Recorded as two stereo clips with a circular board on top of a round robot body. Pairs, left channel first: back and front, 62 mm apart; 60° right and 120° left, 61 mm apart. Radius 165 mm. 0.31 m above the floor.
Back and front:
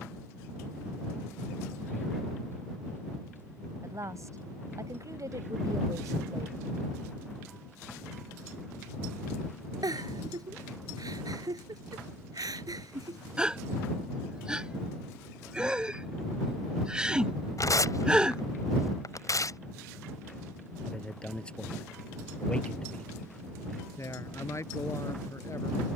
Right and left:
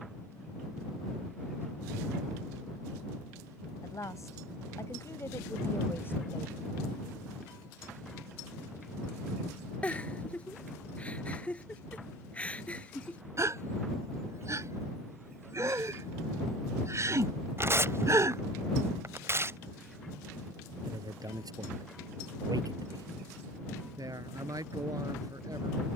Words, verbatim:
At last, I concluded it would be a waste of labor. It had done its work. Awakened me. There, I might go on forever with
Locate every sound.
3.8 s a woman speaking: 30° right; by 6.5 s 5° right
9.8 s a giggle: 10° left
13.4 s a gasp: 75° left
17.6 s tearing paper: 165° left
20.9 s a man speaking: 105° left
24.0 s a man speaking: 140° left